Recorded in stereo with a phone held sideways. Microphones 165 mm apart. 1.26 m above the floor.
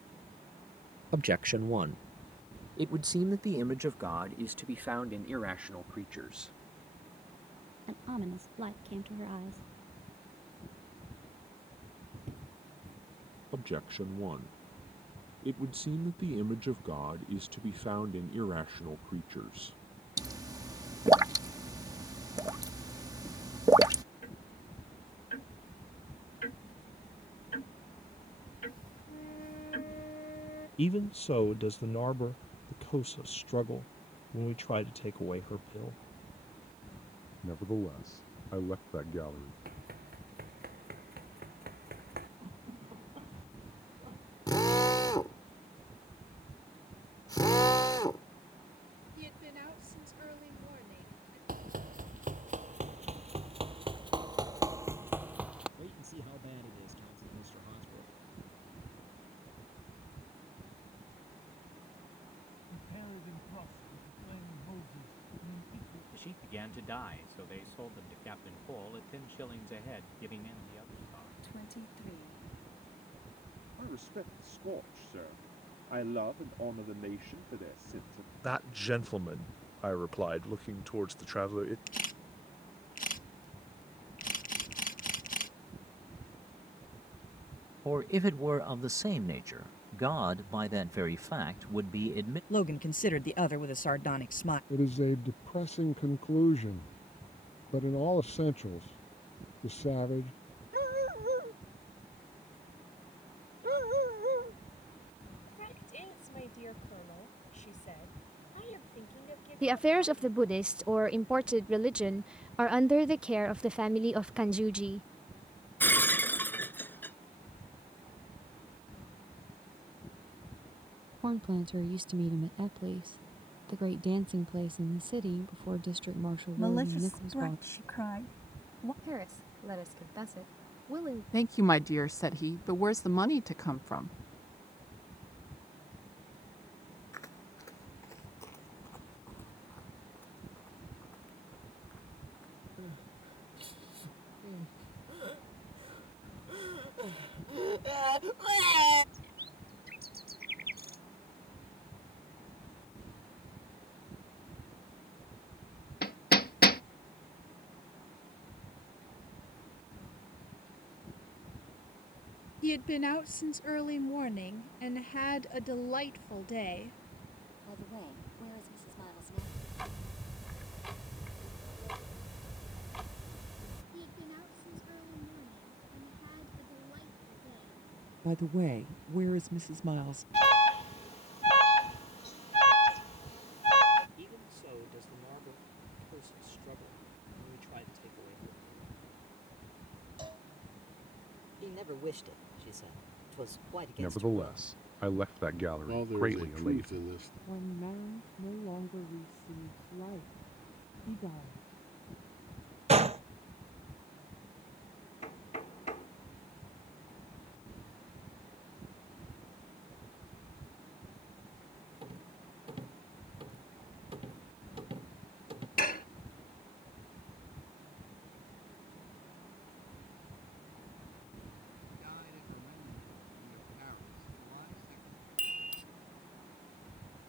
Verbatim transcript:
Objection one. It would seem that the image of God is to be found in irrational creatures. An ominous light came to her eyes. Objection one. It would seem that the image of God is to be found in irrational creatures. Even so does the Narber Preciosa struggle when we try to take away her pill. Nevertheless, I left that gallery. He had been out since early morning. Wait and see how bad it is, Counselor Mister Hosbrook. The sheep began to die, so they sold them to Captain Cole at ten shillings a head, giving in the other stock. Twenty-three. I respect the Scotch, sir. I love and honor the nation for their sense of... That gentleman, I replied, looking towards the traveller. It... Or if it were of the same nature, God, by that very fact, would be admit... Logan considered the other with a sardonic smile. It is a depressing conclusion, but in all essentials, the savage... The fact is, my dear Colonel, she said, I am thinking of giving... The affairs of the Buddhist or imported religion are under the care of the family of Kanjuji. Cornplanter used to meet him at Epply's, the great dancing place in the city before District Marshal William Nichols bought. She cried. What? Paris, let us confess it. Willing. Thank you, my dear, said he, but where's the money to come from? He had been out since early morning and had a delightful day. By the way, where is Missus Miles now? He had been out since early morning and had a delightful day. By the way, where is Missus Miles? Even so does the Narber Preciosa struggle when we try to take away her. He never wished it, she said. It was quite against Nevertheless, her. I left that gallery well, greatly elated. When man no longer receives life, he dies.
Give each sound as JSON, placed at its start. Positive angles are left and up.
{"t": 1.1, "sound": "a man speaking", "side_deg": -65}
{"t": 7.9, "sound": "a woman speaking", "side_deg": -40}
{"t": 12.1, "sound": "footsteps", "side_deg": -50}
{"t": 13.5, "sound": "a man speaking", "side_deg": -35}
{"t": 20.2, "sound": "a pop", "side_deg": -20}
{"t": 24.2, "sound": "ticking", "side_deg": 60}
{"t": 29.1, "sound": "a flute", "side_deg": 60}
{"t": 30.8, "sound": "a man speaking", "side_deg": 40}
{"t": 37.4, "sound": "a man speaking", "side_deg": 20}
{"t": 39.6, "sound": "running footsteps", "side_deg": -70}
{"t": 42.4, "sound": "laughter", "side_deg": -40}
{"t": 44.5, "sound": "a drill", "side_deg": 25}
{"t": 49.1, "sound": "a woman speaking", "side_deg": -75}
{"t": 51.5, "sound": "running footsteps", "side_deg": -60}
{"t": 55.8, "sound": "a man speaking", "side_deg": -45}
{"t": 62.7, "sound": "a man speaking", "side_deg": 40}
{"t": 66.1, "sound": "a man speaking", "side_deg": 15}
{"t": 71.4, "sound": "a woman speaking", "side_deg": 75}
{"t": 73.8, "sound": "a man speaking", "side_deg": -80}
{"t": 78.4, "sound": "a man speaking", "side_deg": 0}
{"t": 81.9, "sound": "a camera shutter", "side_deg": 60}
{"t": 87.8, "sound": "a man speaking", "side_deg": -20}
{"t": 92.5, "sound": "a man speaking", "side_deg": 55}
{"t": 94.7, "sound": "a man speaking", "side_deg": 40}
{"t": 100.7, "sound": "a dog barking", "side_deg": -75}
{"t": 105.5, "sound": "a woman speaking", "side_deg": 50}
{"t": 109.6, "sound": "a woman speaking", "side_deg": -5}
{"t": 115.8, "sound": "breaking glass", "side_deg": 15}
{"t": 121.2, "sound": "a woman speaking", "side_deg": -30}
{"t": 126.6, "sound": "a woman speaking", "side_deg": 15}
{"t": 129.0, "sound": "a woman speaking", "side_deg": -20}
{"t": 131.3, "sound": "a woman speaking", "side_deg": 20}
{"t": 137.1, "sound": "footsteps", "side_deg": 20}
{"t": 142.8, "sound": "crying", "side_deg": -35}
{"t": 149.1, "sound": "a bird", "side_deg": -80}
{"t": 156.0, "sound": "hammering", "side_deg": 75}
{"t": 162.6, "sound": "a woman speaking", "side_deg": 60}
{"t": 167.7, "sound": "a woman speaking", "side_deg": 30}
{"t": 169.4, "sound": "ticking", "side_deg": 0}
{"t": 173.9, "sound": "a woman speaking", "side_deg": -25}
{"t": 178.2, "sound": "a woman speaking", "side_deg": -55}
{"t": 180.3, "sound": "an alarm", "side_deg": 40}
{"t": 184.2, "sound": "a man speaking", "side_deg": -65}
{"t": 190.2, "sound": "a cowbell", "side_deg": -30}
{"t": 191.6, "sound": "a man speaking", "side_deg": -45}
{"t": 194.0, "sound": "a man speaking", "side_deg": -5}
{"t": 195.9, "sound": "a man speaking", "side_deg": -70}
{"t": 197.5, "sound": "a woman speaking", "side_deg": 45}
{"t": 202.9, "sound": "a gunshot", "side_deg": -40}
{"t": 205.2, "sound": "knocking", "side_deg": 45}
{"t": 212.0, "sound": "a rattle", "side_deg": -35}
{"t": 215.8, "sound": "dishes clattering", "side_deg": 65}
{"t": 221.9, "sound": "a man speaking", "side_deg": -70}
{"t": 225.4, "sound": "a chime", "side_deg": -5}